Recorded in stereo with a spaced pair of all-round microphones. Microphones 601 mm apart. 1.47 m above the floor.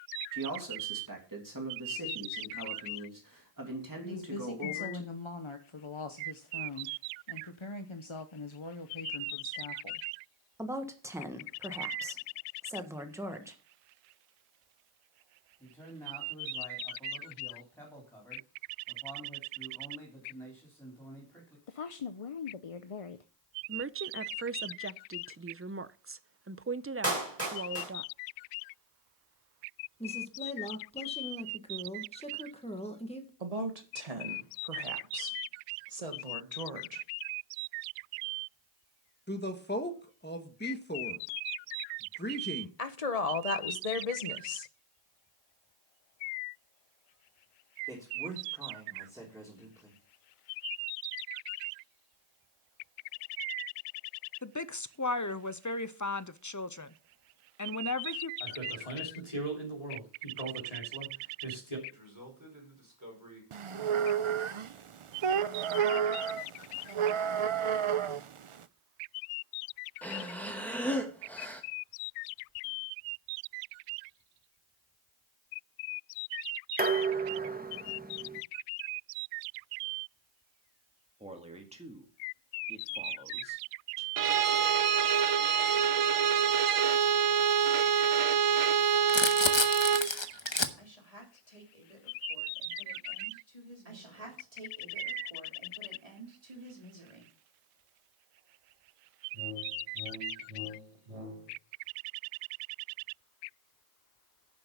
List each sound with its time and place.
0.3 s a man speaking: 30° right (ahead or behind), 2.5 m
4.0 s a woman speaking: 50° left (ahead or behind), 0.9 m
10.6 s a woman speaking: 5° right (ahead or behind), 1.5 m
15.6 s a man speaking: 10° left (ahead or behind), 3.5 m
21.7 s a woman speaking: 65° left (ahead or behind), 0.7 m
23.7 s a woman speaking: 25° right (ahead or behind), 0.5 m
27.0 s a clap: 25° right (ahead or behind), 4.5 m
30.0 s a woman speaking: 10° left (ahead or behind), 1.6 m
33.4 s a woman speaking: 80° right, 1.9 m
39.3 s a woman speaking: 15° left (ahead or behind), 1.4 m
42.8 s a woman speaking: 80° left, 1.1 m
47.9 s a man speaking: 5° right (ahead or behind), 3.5 m
54.4 s a woman speaking: 30° left (ahead or behind), 0.7 m
58.4 s a man speaking: 80° left, 3 m
61.9 s a man speaking: 30° right (ahead or behind), 5 m
63.5 s a squeak: 55° right (ahead or behind), 0.6 m
70.0 s breathing: 5° left (ahead or behind), 1.6 m
76.8 s dishes clattering: 15° right (ahead or behind), 0.9 m
81.2 s a man speaking: 10° right (ahead or behind), 2.0 m
84.2 s a violin: 60° right (ahead or behind), 0.5 m
89.1 s crumpling: 50° left (ahead or behind), 0.9 m
90.8 s a woman speaking: 80° left, 3.5 m
93.8 s a woman speaking: 80° right, 3 m
99.3 s a whoosh: 70° right (ahead or behind), 2.5 m